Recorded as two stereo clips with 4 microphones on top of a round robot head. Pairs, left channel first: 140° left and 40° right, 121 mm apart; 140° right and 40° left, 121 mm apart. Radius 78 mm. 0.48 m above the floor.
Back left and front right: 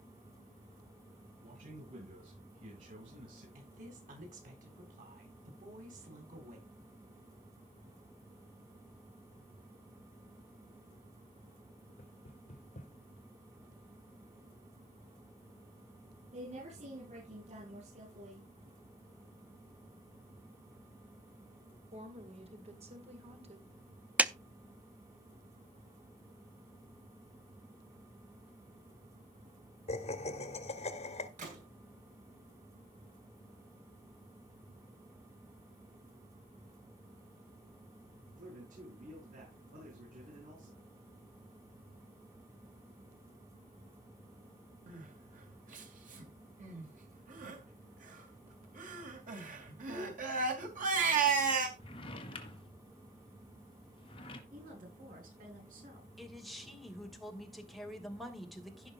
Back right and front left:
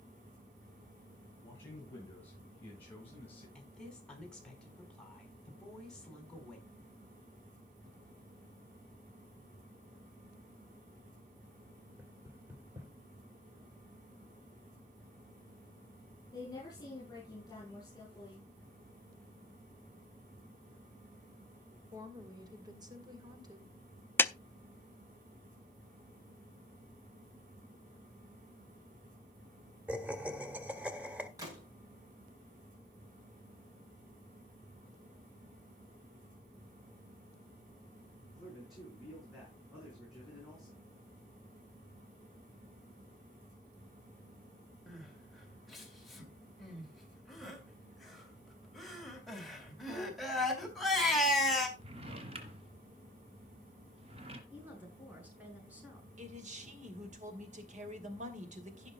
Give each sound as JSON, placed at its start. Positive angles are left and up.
{"t": 1.4, "sound": "a man speaking", "azimuth_deg": -65, "distance_m": 7.5}
{"t": 3.5, "sound": "a woman speaking", "azimuth_deg": -55, "distance_m": 5.5}
{"t": 12.0, "sound": "knocking", "azimuth_deg": 115, "distance_m": 1.2}
{"t": 16.3, "sound": "a woman speaking", "azimuth_deg": -75, "distance_m": 6.0}
{"t": 21.9, "sound": "a woman speaking", "azimuth_deg": -15, "distance_m": 2.5}
{"t": 24.2, "sound": "a clap", "azimuth_deg": -100, "distance_m": 0.7}
{"t": 29.9, "sound": "laughter", "azimuth_deg": 120, "distance_m": 1.8}
{"t": 31.4, "sound": "a gunshot", "azimuth_deg": -20, "distance_m": 5.0}
{"t": 38.2, "sound": "a man speaking", "azimuth_deg": -45, "distance_m": 6.5}
{"t": 44.9, "sound": "crying", "azimuth_deg": -50, "distance_m": 3.0}
{"t": 51.8, "sound": "a drawer", "azimuth_deg": 90, "distance_m": 1.7}
{"t": 54.5, "sound": "a woman speaking", "azimuth_deg": -35, "distance_m": 6.0}
{"t": 56.2, "sound": "a man speaking", "azimuth_deg": 50, "distance_m": 2.5}